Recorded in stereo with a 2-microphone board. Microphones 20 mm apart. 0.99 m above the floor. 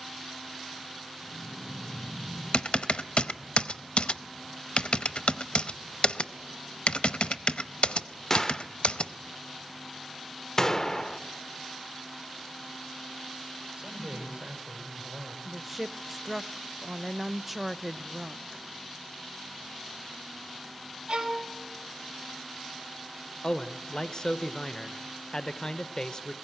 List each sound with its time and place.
1.2 s breathing: 45° left (ahead or behind), 7.5 m
2.5 s typing on a keyboard: 70° left (ahead or behind), 0.6 m
8.3 s a gunshot: 25° left (ahead or behind), 0.6 m
13.8 s a man speaking: 80° right, 4.5 m
15.4 s a woman speaking: 5° right (ahead or behind), 0.5 m
21.1 s a violin: 60° right (ahead or behind), 3 m
23.4 s a man speaking: 40° left (ahead or behind), 0.8 m